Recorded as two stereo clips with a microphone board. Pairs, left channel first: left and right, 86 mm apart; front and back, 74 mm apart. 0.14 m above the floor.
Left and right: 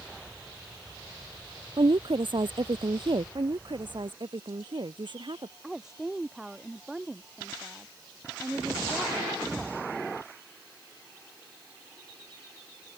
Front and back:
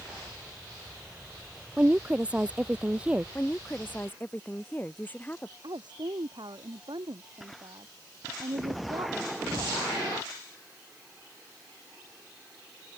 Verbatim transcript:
When you criticize everything here, when you criticize everything here, you should have a... I have staying power in abundance, thank God. And it is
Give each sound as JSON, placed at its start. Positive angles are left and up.
{"t": 1.8, "sound": "a woman speaking", "azimuth_deg": -105}
{"t": 3.4, "sound": "a woman speaking", "azimuth_deg": -65}
{"t": 5.6, "sound": "a woman speaking", "azimuth_deg": -175}